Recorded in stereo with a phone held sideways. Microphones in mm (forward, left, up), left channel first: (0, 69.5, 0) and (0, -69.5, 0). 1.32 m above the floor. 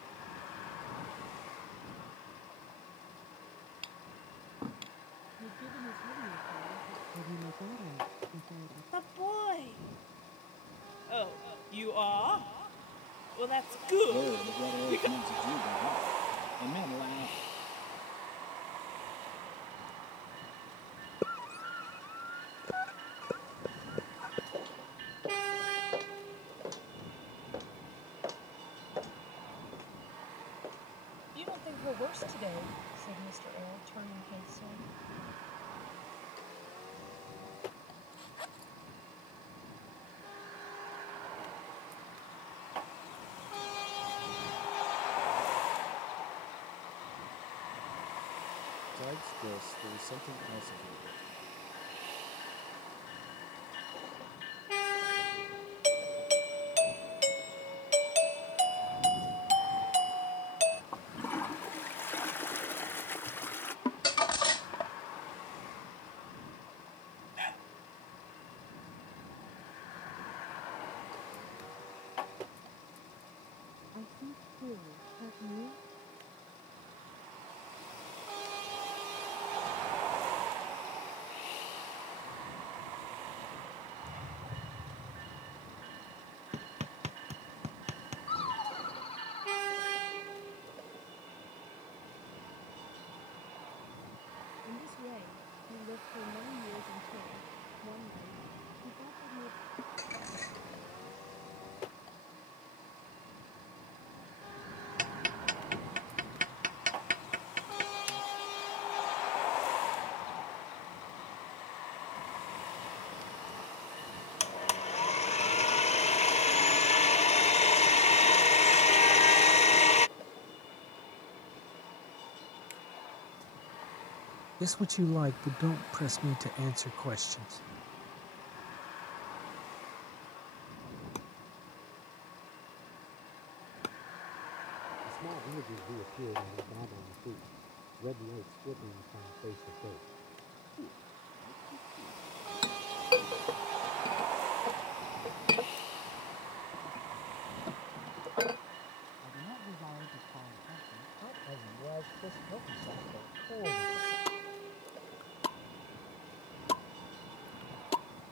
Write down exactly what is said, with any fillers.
The boy. Oh, you are? Well, that's good. Oh, look what old Nancy Drew got. A man laugh. You don't think we're worse today, said Mister Earl, turning hastily. Besides this, there was something else about it. I think too, that me? He lived for many years until, one night, he thought that he had... Guess what you like, but don't press me to answer questions. A small images reappeared on the Babylon street, red lights flickering from face to face. I do not desire to call attention, but as you guys just help yourself, but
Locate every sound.
3.8 s tapping: 40° right (ahead or behind)
5.4 s a woman speaking: 40° right (ahead or behind)
7.1 s a woman speaking: 65° right (ahead or behind)
8.9 s laughter: 60° left (ahead or behind)
14.1 s a man speaking: 65° left (ahead or behind)
21.2 s a scream: 20° left (ahead or behind)
24.5 s footsteps: 35° right (ahead or behind); by 32.4 s 20° right (ahead or behind)
31.4 s a woman speaking: 50° right (ahead or behind)
38.1 s a zipper: 35° left (ahead or behind)
49.0 s a man speaking: 85° right
55.8 s a doorbell: 55° right (ahead or behind)
60.9 s a toilet flushing: 15° left (ahead or behind)
63.9 s crumpling: 30° left (ahead or behind)
67.4 s a dog barking: 80° right
73.9 s a woman speaking: 50° right (ahead or behind)
84.0 s a whoosh: 70° right (ahead or behind)
86.5 s hammering: 50° right (ahead or behind)
88.3 s laughter: 45° left (ahead or behind)
94.7 s a woman speaking: 70° right (ahead or behind)
99.8 s crumpling: 20° left (ahead or behind)
105.0 s ticking: 70° right (ahead or behind)
108.1 s a snare drum: 15° right (ahead or behind)
114.4 s a blender: 50° left (ahead or behind)
122.7 s a finger snap: 15° right (ahead or behind)
124.6 s a man speaking: 25° right (ahead or behind)
131.2 s chopping: 50° left (ahead or behind)
135.1 s a man speaking: 50° right (ahead or behind)
140.8 s a man speaking: 55° left (ahead or behind)
142.6 s a clink: 35° right (ahead or behind)
149.2 s a man speaking: 35° right (ahead or behind)
151.2 s a man speaking: 45° left (ahead or behind)
154.2 s a pop: 40° left (ahead or behind)